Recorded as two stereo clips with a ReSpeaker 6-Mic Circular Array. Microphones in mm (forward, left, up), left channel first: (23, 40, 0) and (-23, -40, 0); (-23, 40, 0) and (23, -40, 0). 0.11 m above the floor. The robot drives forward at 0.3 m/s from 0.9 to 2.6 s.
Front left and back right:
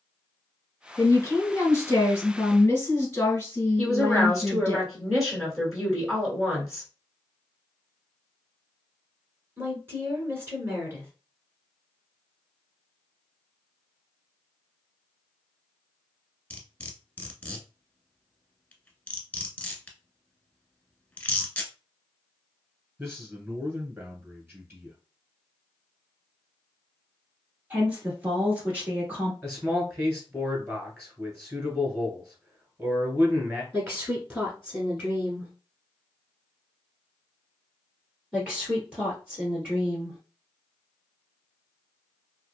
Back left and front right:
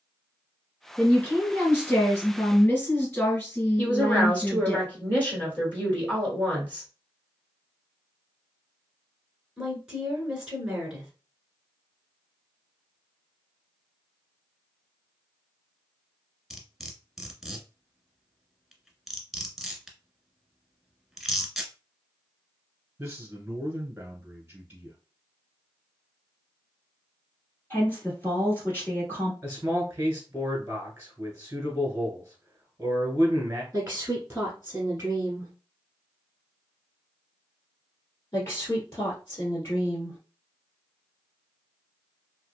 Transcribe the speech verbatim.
When you came downstairs and found Missus Darcy He was aroused to a dead. recognition of their beauty all at once. My dear Mister Meredith, This is the northern boundary of Judea. Hence the falls which they accomplish. A small pasteboard box with suitable holes, or a wooden mat. Like sweet thoughts in a dream. Like sweet thoughts in a dream.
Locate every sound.
1.0 s a woman speaking: 60° left, 1.8 m; by 4.8 s 95° left, 1.7 m
3.8 s a woman speaking: 145° left, 1.5 m
9.6 s a woman speaking: 130° right, 1.2 m
16.5 s cutlery clinking: 25° left, 0.7 m
23.0 s a man speaking: 100° right, 1.4 m
27.7 s a woman speaking: 175° left, 1.4 m
29.4 s a man speaking: 95° right, 1.3 m
33.7 s a woman speaking: 70° right, 1.3 m
38.3 s a woman speaking: 165° left, 1.6 m